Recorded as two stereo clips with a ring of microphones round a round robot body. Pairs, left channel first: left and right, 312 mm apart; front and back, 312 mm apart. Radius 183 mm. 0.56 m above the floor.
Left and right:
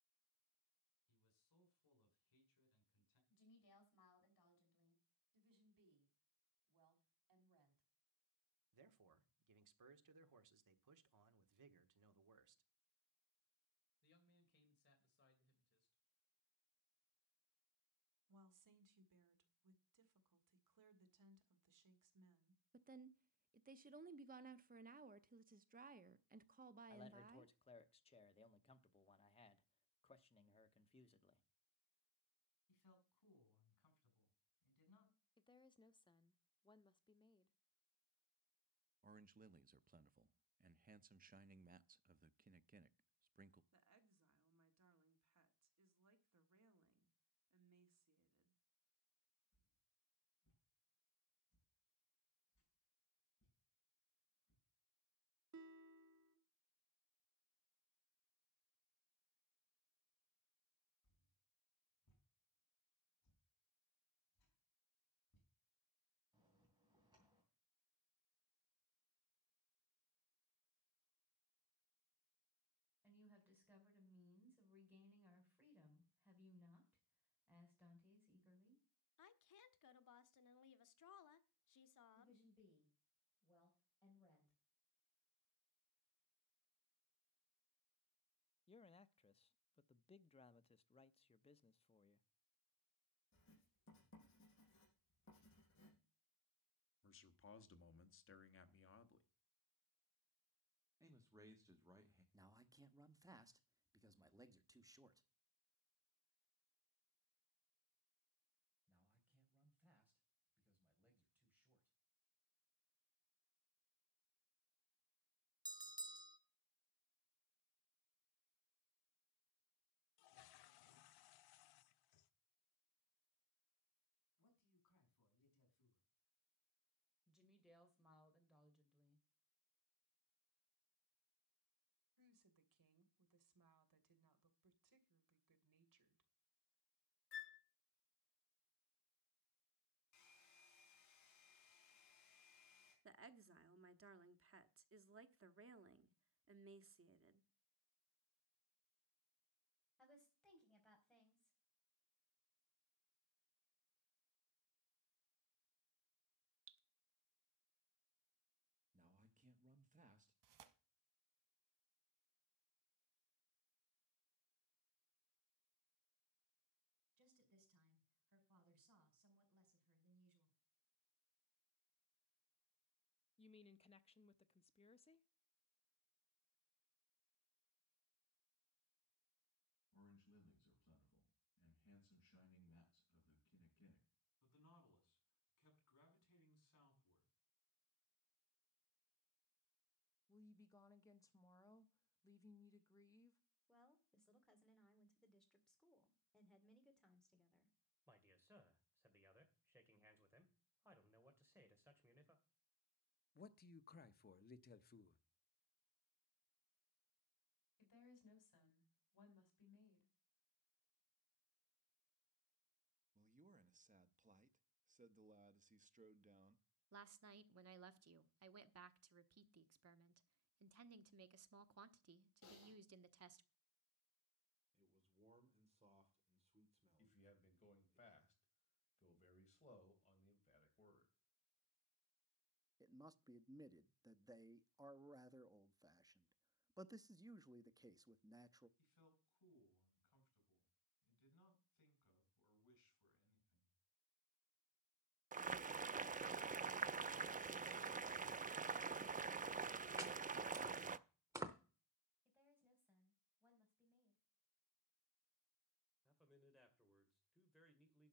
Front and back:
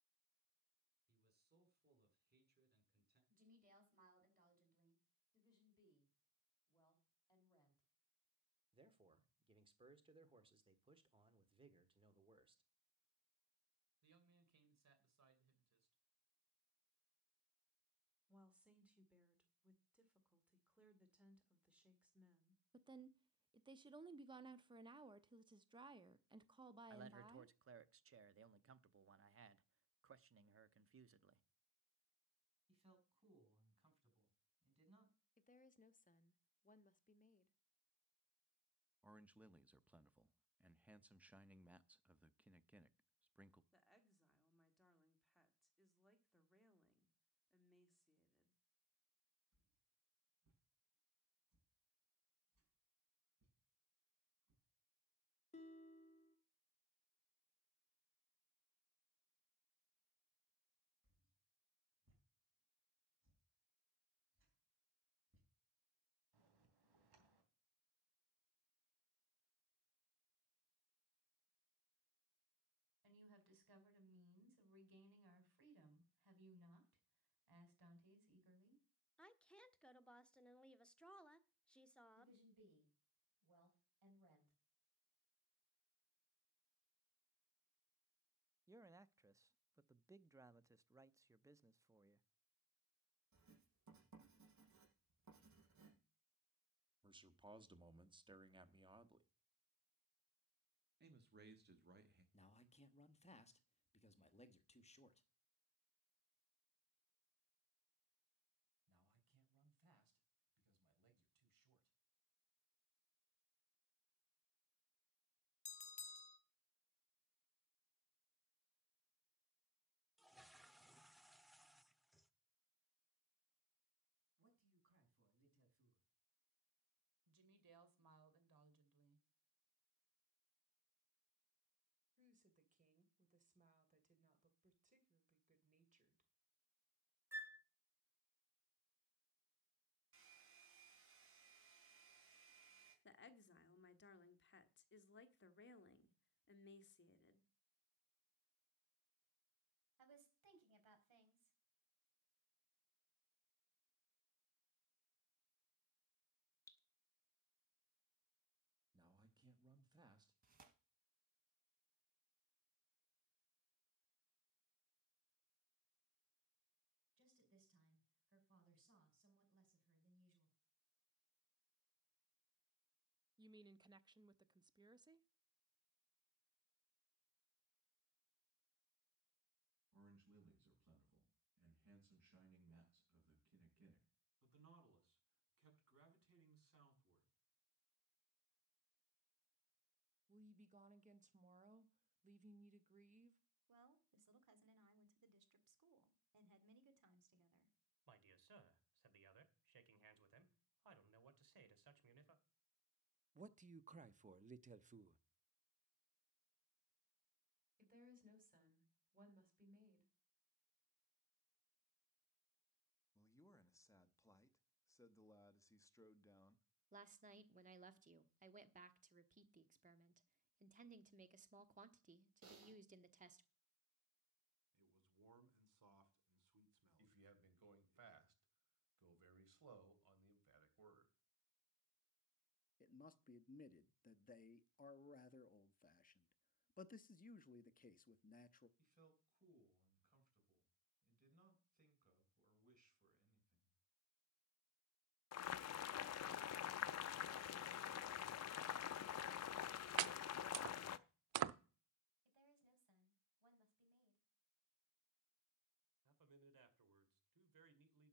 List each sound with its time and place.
1.1 s a man speaking: 120° left, 5.5 m
3.3 s a woman speaking: 115° left, 6 m
5.3 s a woman speaking: 80° right, 4 m
8.7 s a man speaking: 105° right, 1.4 m
14.0 s a man speaking: 145° left, 3 m
18.3 s a woman speaking: 95° right, 1.9 m
22.7 s a woman speaking: 120° right, 0.7 m
26.9 s a man speaking: 155° left, 0.9 m
32.7 s a man speaking: 110° left, 5.5 m
35.4 s a woman speaking: 30° left, 1.0 m
39.0 s a man speaking: 100° right, 0.6 m
43.7 s a woman speaking: 90° right, 1.8 m
49.5 s a whoosh: 150° left, 5.5 m
55.5 s a guitar: 70° right, 1.5 m
61.0 s a whoosh: 130° left, 4 m
66.3 s a bell: 170° right, 3 m
73.0 s a woman speaking: 175° right, 4.5 m
79.2 s a woman speaking: 85° left, 1.2 m
82.2 s a woman speaking: 170° left, 4.5 m
88.7 s a man speaking: 115° left, 0.6 m
93.3 s writing: 150° left, 5.5 m
97.0 s a man speaking: 110° left, 1.3 m
101.0 s a man speaking: 160° right, 1.4 m
102.3 s a man speaking: 30° right, 1.2 m
108.9 s a man speaking: 175° right, 4 m
115.7 s a bell: 30° right, 0.9 m
120.2 s a toilet flushing: 90° left, 0.7 m
124.4 s a man speaking: 130° left, 4.5 m
127.3 s a woman speaking: straight behind, 2.5 m
132.2 s a woman speaking: 115° right, 2.5 m
137.3 s a flute: 100° left, 1.1 m
140.1 s a hair dryer: 130° left, 4 m
143.1 s a woman speaking: 50° right, 1.2 m
150.0 s a woman speaking: straight behind, 4 m
156.7 s dripping: 75° right, 1.0 m
158.9 s a man speaking: 120° right, 1.4 m
160.4 s tearing paper: 115° right, 0.9 m
167.2 s a woman speaking: 125° right, 5 m
173.4 s a woman speaking: 125° left, 0.8 m
179.9 s a man speaking: 150° left, 5.5 m
184.4 s a man speaking: 135° left, 6.5 m
190.3 s a woman speaking: 155° left, 1.2 m
193.7 s a woman speaking: straight behind, 2 m
198.1 s a man speaking: 175° right, 2 m
203.3 s a man speaking: 125° left, 0.8 m
207.8 s a woman speaking: 115° left, 5 m
213.2 s a man speaking: 65° right, 0.9 m
216.9 s a woman speaking: 120° right, 1.1 m
222.4 s typing on a keyboard: 140° left, 3.5 m
224.7 s a man speaking: 160° right, 2 m
227.0 s a man speaking: 160° left, 2.5 m
232.8 s a man speaking: 25° right, 0.7 m
238.8 s a man speaking: 115° left, 6.5 m
245.3 s boiling: 25° right, 0.6 m
250.0 s chopping: 170° right, 0.6 m
252.2 s a woman speaking: 175° right, 4 m
256.1 s a man speaking: straight behind, 2.5 m